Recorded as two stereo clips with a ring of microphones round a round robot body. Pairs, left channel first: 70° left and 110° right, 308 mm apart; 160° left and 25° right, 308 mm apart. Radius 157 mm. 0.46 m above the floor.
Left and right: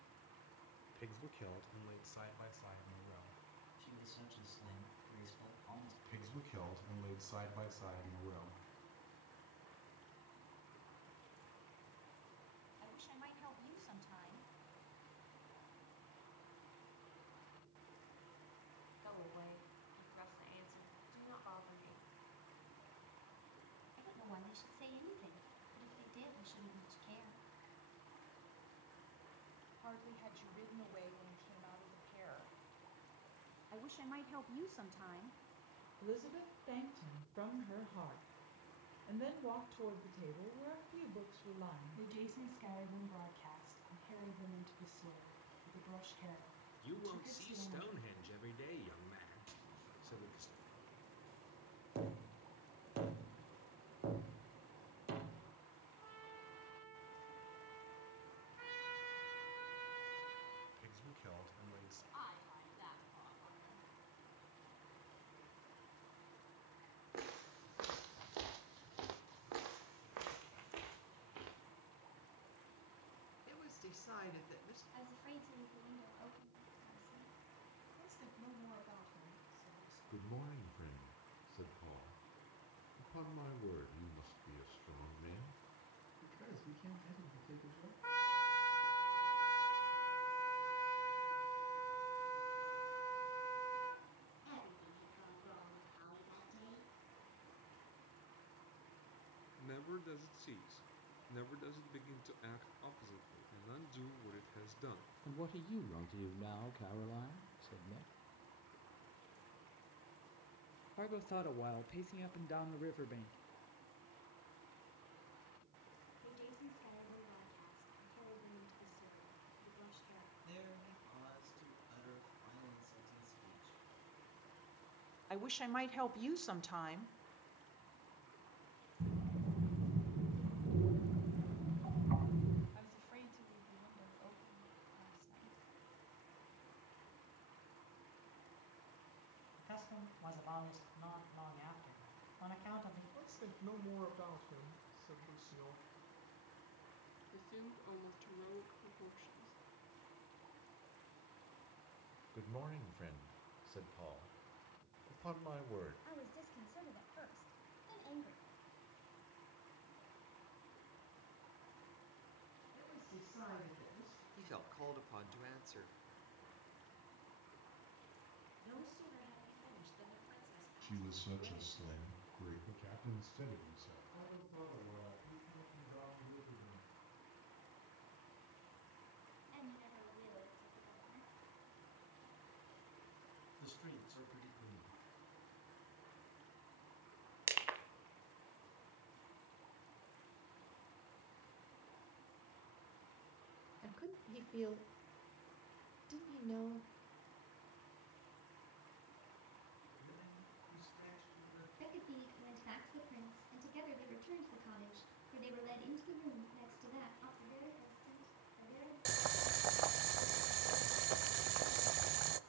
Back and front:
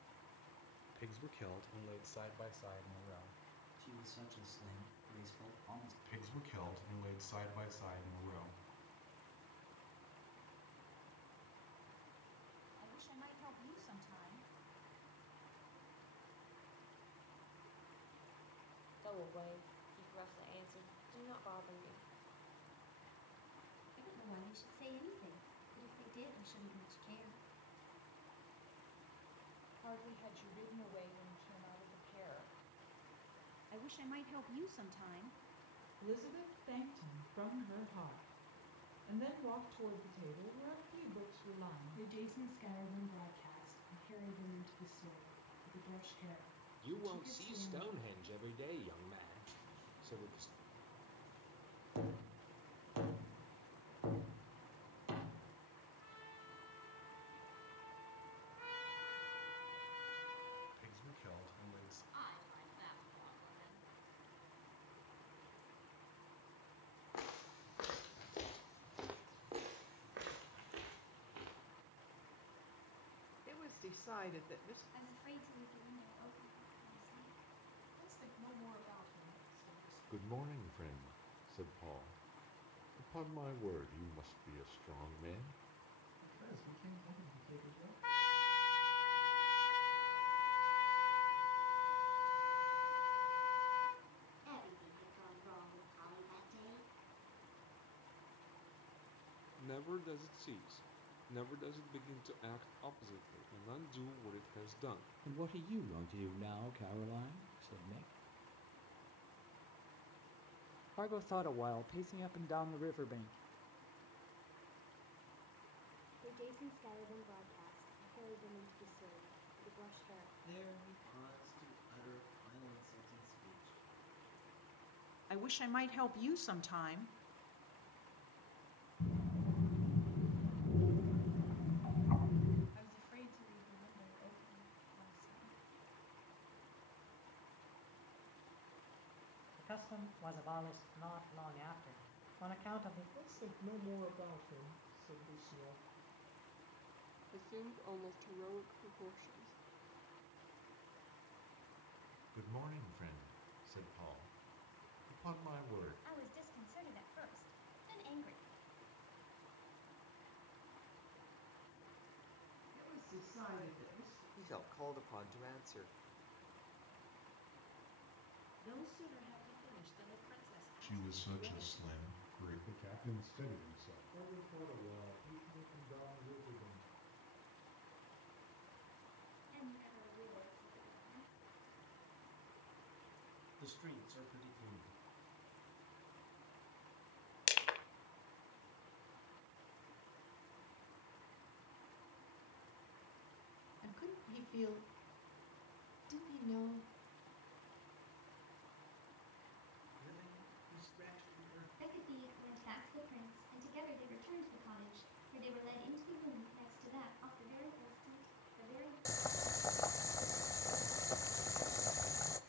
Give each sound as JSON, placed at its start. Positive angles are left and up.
{"t": 0.9, "sound": "a man speaking", "azimuth_deg": 165, "distance_m": 0.8}
{"t": 3.8, "sound": "a man speaking", "azimuth_deg": 55, "distance_m": 4.0}
{"t": 6.0, "sound": "a man speaking", "azimuth_deg": 170, "distance_m": 4.0}
{"t": 12.8, "sound": "a woman speaking", "azimuth_deg": -100, "distance_m": 3.0}
{"t": 19.0, "sound": "a woman speaking", "azimuth_deg": 85, "distance_m": 2.5}
{"t": 24.0, "sound": "a woman speaking", "azimuth_deg": -140, "distance_m": 4.0}
{"t": 29.8, "sound": "a woman speaking", "azimuth_deg": -135, "distance_m": 3.0}
{"t": 33.7, "sound": "a woman speaking", "azimuth_deg": -40, "distance_m": 0.9}
{"t": 36.0, "sound": "a woman speaking", "azimuth_deg": -65, "distance_m": 1.7}
{"t": 42.0, "sound": "a woman speaking", "azimuth_deg": -140, "distance_m": 3.5}
{"t": 46.8, "sound": "a man speaking", "azimuth_deg": 45, "distance_m": 1.1}
{"t": 49.5, "sound": "tapping", "azimuth_deg": -50, "distance_m": 5.5}
{"t": 56.0, "sound": "a trumpet", "azimuth_deg": -15, "distance_m": 8.5}
{"t": 58.6, "sound": "a trumpet", "azimuth_deg": -95, "distance_m": 4.5}
{"t": 60.8, "sound": "a man speaking", "azimuth_deg": -155, "distance_m": 2.5}
{"t": 62.1, "sound": "a woman speaking", "azimuth_deg": 35, "distance_m": 3.5}
{"t": 67.1, "sound": "footsteps", "azimuth_deg": -175, "distance_m": 1.6}
{"t": 73.5, "sound": "a woman speaking", "azimuth_deg": 75, "distance_m": 1.7}
{"t": 74.9, "sound": "a woman speaking", "azimuth_deg": -160, "distance_m": 3.5}
{"t": 78.0, "sound": "a woman speaking", "azimuth_deg": -45, "distance_m": 4.0}
{"t": 80.1, "sound": "a man speaking", "azimuth_deg": 70, "distance_m": 1.2}
{"t": 86.2, "sound": "a man speaking", "azimuth_deg": -25, "distance_m": 7.0}
{"t": 88.0, "sound": "a trumpet", "azimuth_deg": 150, "distance_m": 1.7}
{"t": 94.5, "sound": "a woman speaking", "azimuth_deg": 15, "distance_m": 6.0}
{"t": 99.6, "sound": "a man speaking", "azimuth_deg": 95, "distance_m": 0.8}
{"t": 105.2, "sound": "a man speaking", "azimuth_deg": 15, "distance_m": 0.7}
{"t": 111.0, "sound": "a man speaking", "azimuth_deg": 90, "distance_m": 0.8}
{"t": 116.2, "sound": "a woman speaking", "azimuth_deg": 60, "distance_m": 1.5}
{"t": 120.4, "sound": "a man speaking", "azimuth_deg": -120, "distance_m": 5.0}
{"t": 125.3, "sound": "a woman speaking", "azimuth_deg": 155, "distance_m": 1.1}
{"t": 129.0, "sound": "breathing", "azimuth_deg": -165, "distance_m": 4.5}
{"t": 132.8, "sound": "a woman speaking", "azimuth_deg": -140, "distance_m": 2.5}
{"t": 139.6, "sound": "a man speaking", "azimuth_deg": 75, "distance_m": 3.0}
{"t": 143.1, "sound": "a woman speaking", "azimuth_deg": -85, "distance_m": 1.8}
{"t": 147.3, "sound": "a woman speaking", "azimuth_deg": 50, "distance_m": 1.0}
{"t": 152.3, "sound": "a man speaking", "azimuth_deg": -25, "distance_m": 1.8}
{"t": 156.1, "sound": "a woman speaking", "azimuth_deg": 145, "distance_m": 2.5}
{"t": 162.7, "sound": "a woman speaking", "azimuth_deg": 20, "distance_m": 5.0}
{"t": 164.4, "sound": "a woman speaking", "azimuth_deg": -125, "distance_m": 1.6}
{"t": 168.6, "sound": "a woman speaking", "azimuth_deg": -110, "distance_m": 6.5}
{"t": 170.8, "sound": "a man speaking", "azimuth_deg": 170, "distance_m": 4.0}
{"t": 172.7, "sound": "a man speaking", "azimuth_deg": -120, "distance_m": 6.0}
{"t": 174.1, "sound": "a man speaking", "azimuth_deg": 40, "distance_m": 5.0}
{"t": 179.5, "sound": "a woman speaking", "azimuth_deg": -85, "distance_m": 5.0}
{"t": 183.6, "sound": "a man speaking", "azimuth_deg": 25, "distance_m": 3.0}
{"t": 187.5, "sound": "crushing", "azimuth_deg": 165, "distance_m": 1.0}
{"t": 193.8, "sound": "a woman speaking", "azimuth_deg": 160, "distance_m": 2.0}
{"t": 200.0, "sound": "a man speaking", "azimuth_deg": 30, "distance_m": 7.5}
{"t": 201.8, "sound": "a woman speaking", "azimuth_deg": -50, "distance_m": 4.0}
{"t": 207.4, "sound": "a woman speaking", "azimuth_deg": 30, "distance_m": 7.0}
{"t": 209.1, "sound": "boiling", "azimuth_deg": -120, "distance_m": 0.8}